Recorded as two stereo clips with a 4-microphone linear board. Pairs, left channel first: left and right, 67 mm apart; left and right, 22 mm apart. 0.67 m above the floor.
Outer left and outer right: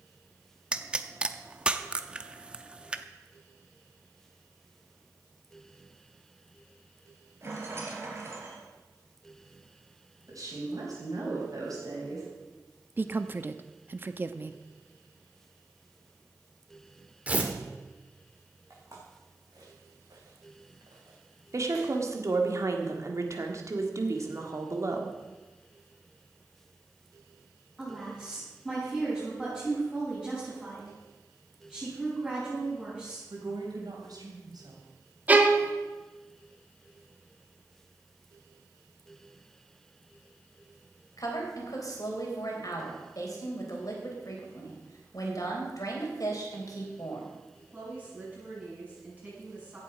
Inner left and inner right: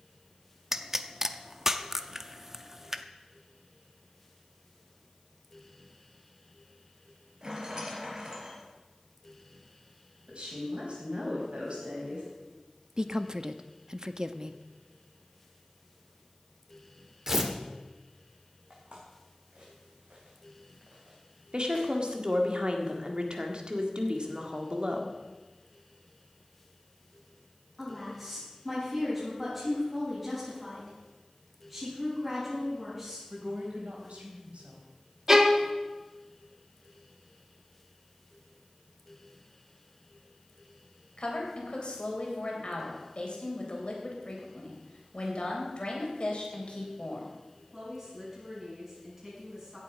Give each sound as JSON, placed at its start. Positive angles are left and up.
{"t": 0.7, "sound": "a pop", "side_deg": -15, "distance_m": 0.6}
{"t": 7.4, "sound": "a rattle", "side_deg": -40, "distance_m": 2.5}
{"t": 10.3, "sound": "a woman speaking", "side_deg": -60, "distance_m": 4.0}
{"t": 13.0, "sound": "a woman speaking", "side_deg": -30, "distance_m": 0.6}
{"t": 17.3, "sound": "tearing paper", "side_deg": -20, "distance_m": 1.3}
{"t": 18.7, "sound": "footsteps", "side_deg": -50, "distance_m": 4.0}
{"t": 21.5, "sound": "a woman speaking", "side_deg": -50, "distance_m": 1.7}
{"t": 27.8, "sound": "a woman speaking", "side_deg": -10, "distance_m": 5.0}
{"t": 33.3, "sound": "a woman speaking", "side_deg": -75, "distance_m": 3.5}
{"t": 35.3, "sound": "a violin", "side_deg": -25, "distance_m": 1.1}
{"t": 41.2, "sound": "a woman speaking", "side_deg": 60, "distance_m": 3.5}
{"t": 47.7, "sound": "a woman speaking", "side_deg": -25, "distance_m": 6.5}